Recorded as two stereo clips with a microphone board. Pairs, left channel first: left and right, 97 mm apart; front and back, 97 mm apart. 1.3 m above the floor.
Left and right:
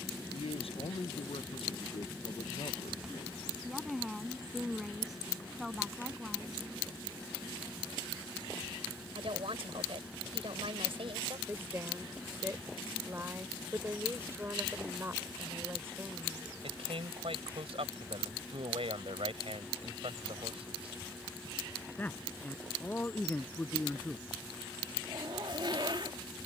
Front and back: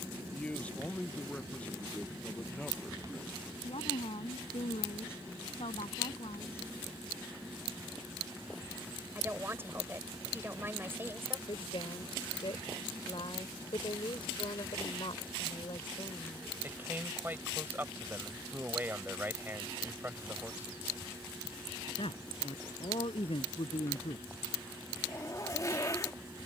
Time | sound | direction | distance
0.3 | a man speaking | 75° left | ?
3.6 | a woman speaking | straight ahead | ?
9.2 | a woman speaking | 115° right | ?
11.5 | a woman speaking | 25° right | ?
16.6 | a man speaking | 110° right | ?
22.0 | a man speaking | 15° left | ?
25.1 | a zipper | 55° right | ?